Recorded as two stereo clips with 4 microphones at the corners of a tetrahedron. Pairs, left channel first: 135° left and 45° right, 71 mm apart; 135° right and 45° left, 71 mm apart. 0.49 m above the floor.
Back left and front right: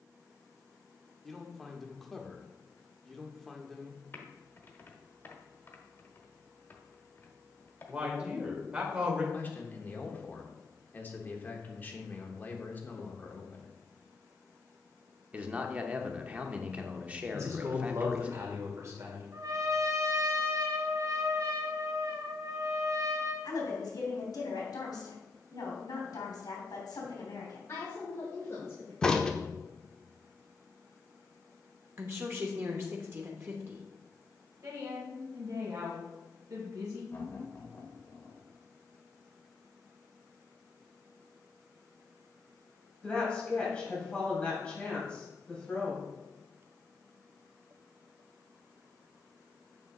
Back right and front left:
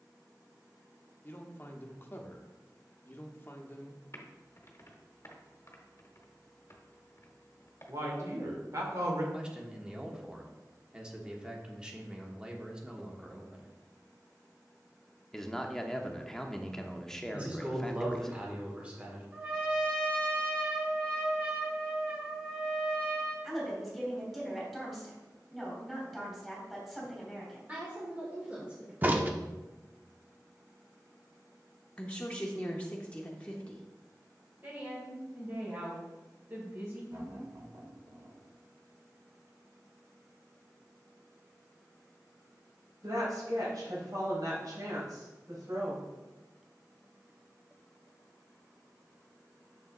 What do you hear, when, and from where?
1.2 s a man speaking: 145° right, 0.9 m
4.1 s typing on a keyboard: 175° right, 1.1 m
7.9 s a man speaking: 25° left, 2.0 m
9.3 s a man speaking: 110° left, 1.1 m
15.3 s a man speaking: 65° right, 0.8 m
17.3 s a man speaking: 20° right, 1.6 m
19.3 s a trumpet: 20° right, 1.6 m
23.4 s a woman speaking: 130° left, 3.5 m
27.7 s a woman speaking: 105° left, 1.9 m
29.0 s a crack: 70° left, 0.8 m
32.0 s a woman speaking: 75° right, 0.9 m
34.6 s a woman speaking: 10° right, 2.5 m
37.1 s laughter: 85° left, 2 m
43.0 s a woman speaking: 60° left, 3 m